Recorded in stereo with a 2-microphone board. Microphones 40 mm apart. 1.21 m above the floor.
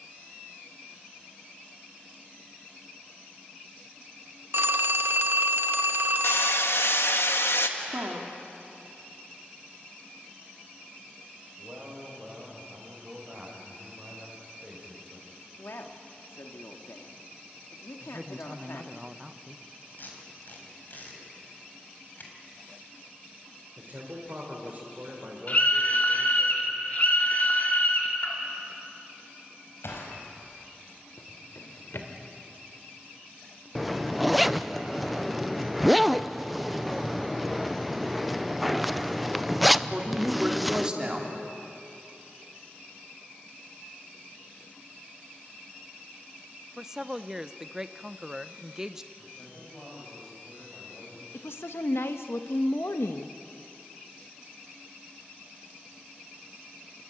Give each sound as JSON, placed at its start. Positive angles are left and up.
{"t": 4.5, "sound": "a phone ringing", "side_deg": -60, "distance_m": 1.0}
{"t": 6.2, "sound": "hammering", "side_deg": 80, "distance_m": 1.5}
{"t": 7.8, "sound": "a woman speaking", "side_deg": -70, "distance_m": 2.5}
{"t": 11.6, "sound": "a man speaking", "side_deg": -20, "distance_m": 4.5}
{"t": 15.6, "sound": "a man speaking", "side_deg": 90, "distance_m": 2.0}
{"t": 18.0, "sound": "a man speaking", "side_deg": -20, "distance_m": 0.9}
{"t": 20.0, "sound": "tape being pulled", "side_deg": 50, "distance_m": 4.5}
{"t": 23.8, "sound": "a man speaking", "side_deg": -40, "distance_m": 3.5}
{"t": 25.5, "sound": "a scream", "side_deg": 40, "distance_m": 3.5}
{"t": 29.8, "sound": "a gunshot", "side_deg": 75, "distance_m": 4.5}
{"t": 31.2, "sound": "a drawer", "side_deg": 80, "distance_m": 2.5}
{"t": 33.8, "sound": "a zipper", "side_deg": 0, "distance_m": 0.5}
{"t": 39.9, "sound": "a woman speaking", "side_deg": -25, "distance_m": 3.0}
{"t": 46.8, "sound": "a woman speaking", "side_deg": -15, "distance_m": 0.8}
{"t": 49.2, "sound": "a man speaking", "side_deg": 35, "distance_m": 6.5}
{"t": 51.3, "sound": "a woman speaking", "side_deg": 85, "distance_m": 1.2}